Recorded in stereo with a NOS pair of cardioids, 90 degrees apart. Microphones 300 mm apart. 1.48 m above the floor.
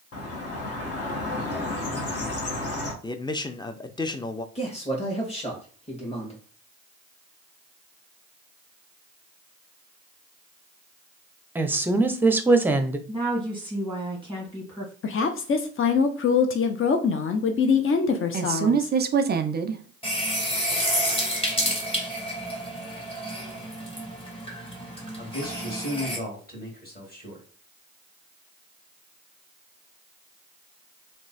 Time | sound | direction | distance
0.1 | a bird | 50° left | 1.3 m
3.0 | a man speaking | 15° left | 0.5 m
4.5 | a man speaking | 20° left | 1.4 m
11.6 | a woman speaking | 5° right | 0.6 m
13.1 | a woman speaking | 5° left | 1.4 m
15.0 | a woman speaking | 45° left | 0.7 m
18.3 | a woman speaking | 30° right | 0.7 m
20.0 | a running tap | 20° left | 1.3 m
25.2 | a man speaking | 30° left | 2 m